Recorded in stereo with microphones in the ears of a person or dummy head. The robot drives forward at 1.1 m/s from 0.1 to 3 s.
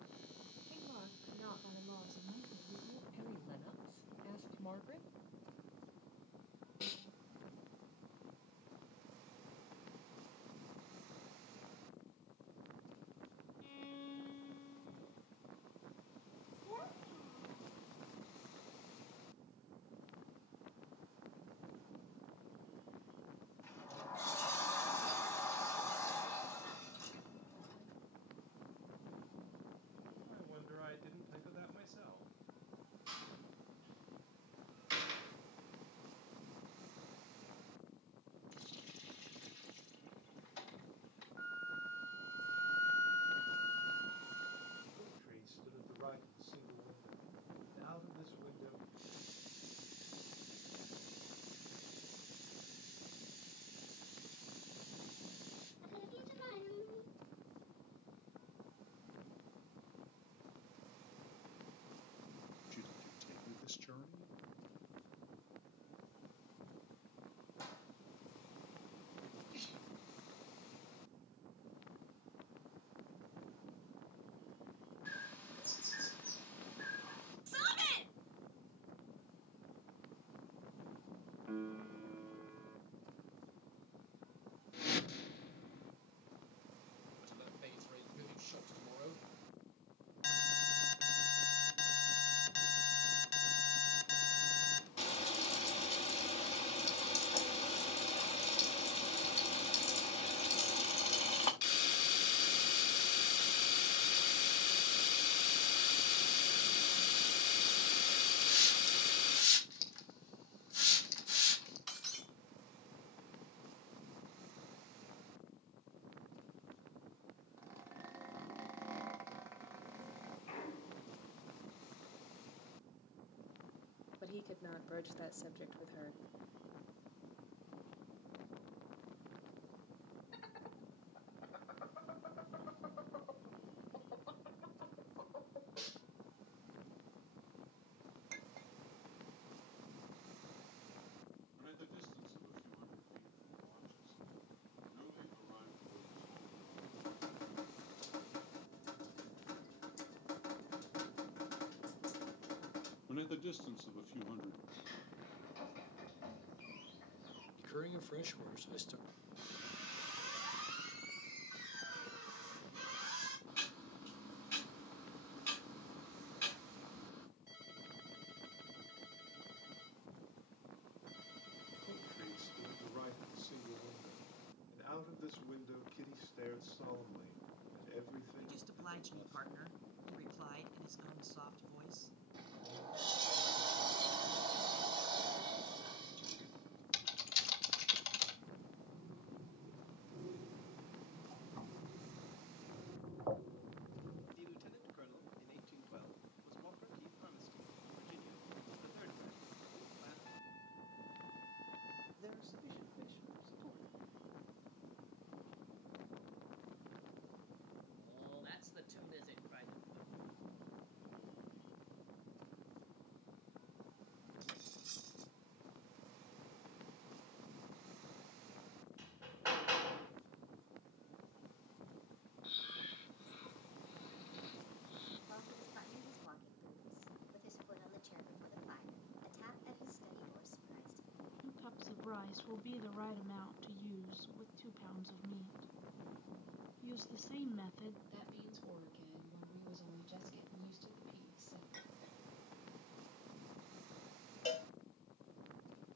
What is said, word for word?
Hey Mark, now that I'm on the mic, have you heard Perry Lennox? Asked Margaret. I wonder I didn't think of that myself. The oak tree stood at the right of the single window, and out of this window you to continue this journey? At eleven days for eight village shops tomorrow. But he could not broach that subject with her. But at a distance of a few hundred feet from the lodges, newly arrived warriors halted. When at the distance of a few hundred... Securing a fresh horse, I start... The oak tree stood at the right of the single window, and out of this window Kitty stared solemnly at everything. You just oblige me, partner, he replied in his own soft voice. The lieutenant colonel in eighteen twelve was Walker Keith Armistead of Virginia, the third graduate who, class... There are sufficient fish for your support. Oh, that's the tune, is it? Cried the cook. While he was buttoning his walking boots, with his foot on the chair before the fire, a tap at his study door surprised him. Two cups of rice will be the right amount to use with two pounds of meat. Use the same method. That means war again, when we was only just getting used to the peace.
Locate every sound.
0.7 s a woman speaking: 50° right (ahead or behind), 2.5 m; by 3.6 s 60° right (ahead or behind), 2 m
3.1 s a woman speaking: 30° left (ahead or behind), 0.6 m
6.8 s a snare drum: 45° left (ahead or behind), 1.7 m
13.6 s a violin: 50° left (ahead or behind), 0.7 m
16.6 s a child speaking: 5° left (ahead or behind), 1.0 m
23.6 s a sliding door: 10° left (ahead or behind), 0.7 m
30.3 s a man speaking: 55° right (ahead or behind), 1.2 m
33.1 s a door slam: 25° right (ahead or behind), 7 m
38.5 s a running tap: 60° left (ahead or behind), 5 m
41.4 s a flute: 10° left (ahead or behind), 0.7 m
44.9 s a man speaking: 60° right (ahead or behind), 5.5 m
48.9 s a running tap: 55° right (ahead or behind), 4.5 m
55.8 s singing: 70° left (ahead or behind), 1.0 m
62.7 s a man speaking: 55° left (ahead or behind), 0.9 m
67.6 s a gunshot: 15° left (ahead or behind), 2.0 m
69.2 s a sneeze: centre (ahead or behind), 2.5 m
75.0 s a bird: 5° left (ahead or behind), 0.8 m
77.5 s a shout: 55° right (ahead or behind), 2.5 m
81.5 s a piano: 10° right (ahead or behind), 1.5 m
84.7 s a whoosh: 45° left (ahead or behind), 0.7 m
87.2 s a man speaking: 50° right (ahead or behind), 1.2 m
90.2 s an alarm: 65° left (ahead or behind), 1.0 m
95.0 s frying: 30° left (ahead or behind), 1.3 m
101.6 s a hiss: 55° left (ahead or behind), 3 m
108.4 s a hiss: 65° left (ahead or behind), 1.6 m
111.9 s breaking glass: centre (ahead or behind), 2 m
117.6 s a zipper: 15° right (ahead or behind), 0.9 m
120.5 s a clunk: 40° left (ahead or behind), 1.9 m
124.2 s a woman speaking: 15° left (ahead or behind), 0.6 m
130.3 s laughter: 60° left (ahead or behind), 1.6 m
135.8 s a snare drum: 5° right (ahead or behind), 5.5 m
138.3 s a clink: 55° right (ahead or behind), 1.4 m
141.6 s a man speaking: 30° right (ahead or behind), 6.5 m
146.6 s dripping: 60° left (ahead or behind), 2.5 m
153.1 s a man speaking: 30° left (ahead or behind), 0.7 m
154.7 s a sliding door: 50° left (ahead or behind), 1.7 m
157.6 s a man speaking: 65° left (ahead or behind), 1.3 m
159.1 s a squeak: 25° right (ahead or behind), 7 m
163.5 s ticking: 10° left (ahead or behind), 3 m
167.5 s a ringtone: 15° right (ahead or behind), 6 m
171.8 s a man speaking: 60° left (ahead or behind), 3 m
178.4 s a man speaking: 75° right (ahead or behind), 1.1 m
182.3 s a sliding door: 25° right (ahead or behind), 0.8 m
186.9 s typing on a keyboard: 75° left (ahead or behind), 2.0 m
188.5 s breathing: 15° right (ahead or behind), 3 m
194.3 s a man speaking: 80° left, 2.5 m
200.2 s a trumpet: 25° left (ahead or behind), 0.9 m
202.2 s a man speaking: 20° right (ahead or behind), 0.8 m
208.0 s a man speaking: 65° right (ahead or behind), 1.8 m
214.4 s cutlery clinking: 60° right (ahead or behind), 0.6 m
219.0 s hammering: 20° right (ahead or behind), 7.5 m
222.4 s breathing: 35° left (ahead or behind), 1.3 m
225.3 s a woman speaking: 75° left (ahead or behind), 2.5 m
231.4 s a woman speaking: 15° left (ahead or behind), 0.8 m
238.1 s a woman speaking: 30° right (ahead or behind), 6.5 m
241.7 s a clink: 45° right (ahead or behind), 5.5 m
244.4 s a cowbell: 35° left (ahead or behind), 1.3 m